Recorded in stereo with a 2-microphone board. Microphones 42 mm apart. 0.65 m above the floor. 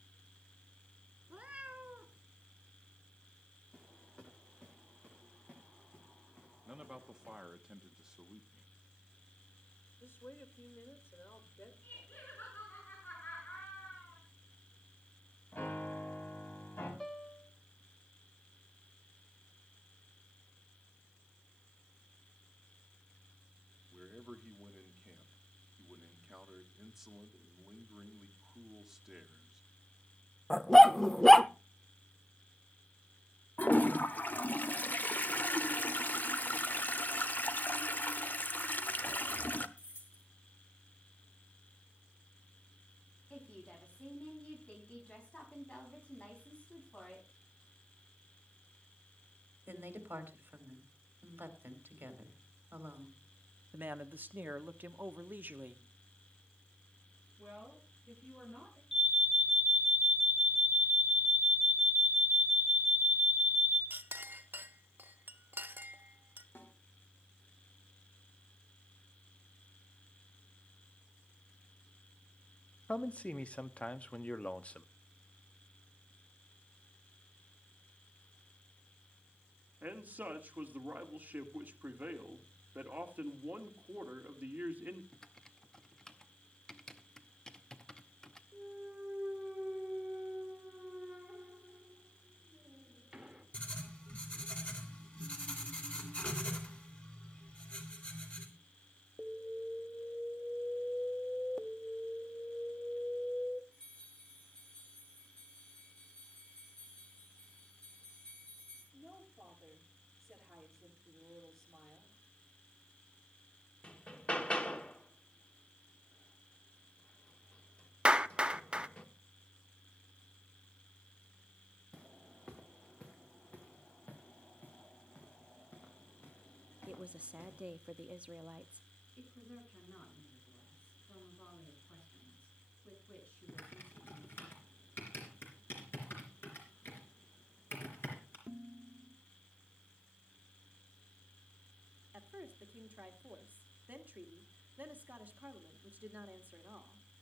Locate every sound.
1.2 s a cat meowing: 30° right (ahead or behind), 1.5 m
3.7 s footsteps: 25° left (ahead or behind), 8 m; by 7.4 s 40° left (ahead or behind), 7.5 m
6.7 s a man speaking: 15° right (ahead or behind), 0.9 m
10.0 s a woman speaking: 65° left (ahead or behind), 2.5 m
11.8 s laughter: 60° left (ahead or behind), 8 m
15.5 s a piano: 60° left (ahead or behind), 5 m
17.0 s a piano: 15° left (ahead or behind), 1.1 m
23.9 s a man speaking: 10° right (ahead or behind), 1.4 m
30.5 s a dog barking: 10° left (ahead or behind), 0.6 m
33.6 s a toilet flushing: 50° left (ahead or behind), 0.8 m
39.8 s keys jangling: 30° right (ahead or behind), 5.5 m
43.3 s a woman speaking: 30° left (ahead or behind), 4 m
49.7 s a woman speaking: 60° right (ahead or behind), 2.5 m
53.7 s a man speaking: 50° right (ahead or behind), 0.8 m
57.4 s a woman speaking: 30° left (ahead or behind), 7 m
58.9 s an alarm: 10° right (ahead or behind), 2 m
63.9 s a clink: 55° right (ahead or behind), 0.7 m
66.5 s a snare drum: 65° left (ahead or behind), 1.9 m
72.9 s a man speaking: 35° left (ahead or behind), 0.8 m
79.8 s a man speaking: 40° right (ahead or behind), 1.8 m
85.1 s typing on a keyboard: 15° left (ahead or behind), 0.9 m
88.5 s a clunk: 15° right (ahead or behind), 2 m
93.5 s writing: 35° left (ahead or behind), 3 m
99.2 s an alarm: 10° left (ahead or behind), 1.0 m
103.7 s a bell: 20° left (ahead or behind), 7.5 m
108.9 s a woman speaking: 10° left (ahead or behind), 9.5 m
113.8 s hammering: 30° left (ahead or behind), 1.3 m
118.0 s a clap: 25° right (ahead or behind), 0.6 m
121.9 s footsteps: 10° left (ahead or behind), 3.5 m; by 127.6 s 75° left (ahead or behind), 6.5 m
126.9 s a woman speaking: 30° right (ahead or behind), 0.6 m
129.2 s a woman speaking: 35° left (ahead or behind), 7.5 m
133.5 s typing on a keyboard: 60° left (ahead or behind), 3.5 m
138.5 s dishes clattering: 30° right (ahead or behind), 1.0 m
142.1 s a woman speaking: 45° right (ahead or behind), 1.6 m